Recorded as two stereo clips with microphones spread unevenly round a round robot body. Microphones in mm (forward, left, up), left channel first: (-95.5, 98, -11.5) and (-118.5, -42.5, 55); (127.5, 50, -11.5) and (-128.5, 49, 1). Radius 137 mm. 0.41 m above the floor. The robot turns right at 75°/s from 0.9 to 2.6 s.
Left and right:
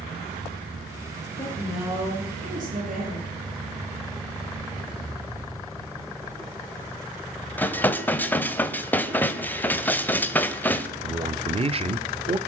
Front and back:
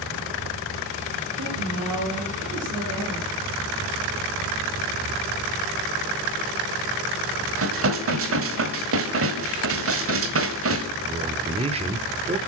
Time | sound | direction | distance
1.4 | a woman speaking | 140° left | 9.5 m
7.6 | dishes clattering | 145° left | 1.6 m
11.0 | a man speaking | 155° right | 0.9 m